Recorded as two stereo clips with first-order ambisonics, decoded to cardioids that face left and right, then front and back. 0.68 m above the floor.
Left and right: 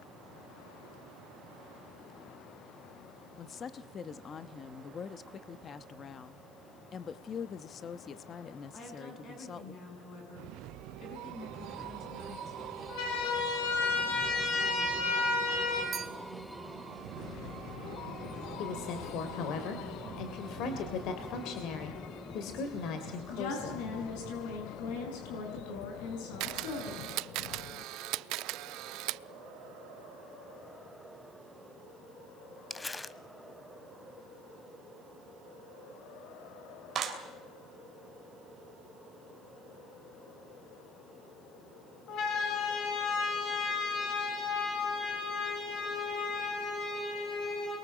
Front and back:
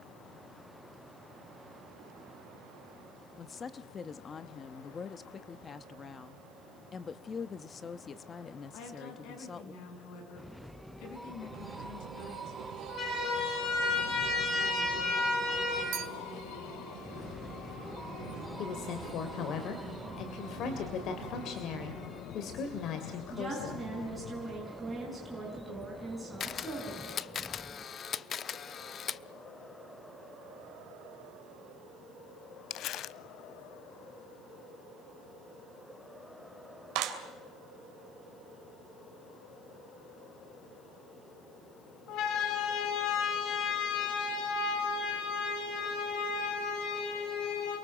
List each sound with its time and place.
3.4 s a woman speaking: 50° left, 0.8 m
8.7 s a woman speaking: 35° left, 7.5 m
12.9 s a siren: 65° left, 7.5 m
15.9 s a bell: 155° right, 2.5 m
18.6 s a woman speaking: 50° left, 2.5 m
23.3 s a woman speaking: 95° left, 6.5 m
26.4 s a camera shutter: 65° right, 0.5 m
32.7 s crumpling: 10° left, 0.6 m
37.0 s a clap: 150° right, 3 m
42.1 s a siren: 40° left, 2.5 m; by 47.8 s 30° left, 9.5 m